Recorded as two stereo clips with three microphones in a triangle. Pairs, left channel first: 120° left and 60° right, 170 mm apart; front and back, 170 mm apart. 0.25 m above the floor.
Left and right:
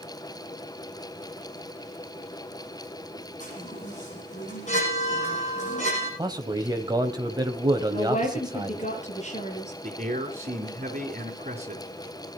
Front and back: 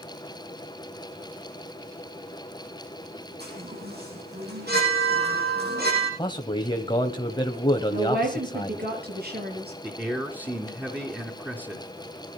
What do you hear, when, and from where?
3.4 s a chime: 165° left, 7.5 m
6.2 s a man speaking: 25° right, 1.3 m
7.9 s a woman speaking: 165° left, 6.5 m
9.8 s a man speaking: 100° right, 3 m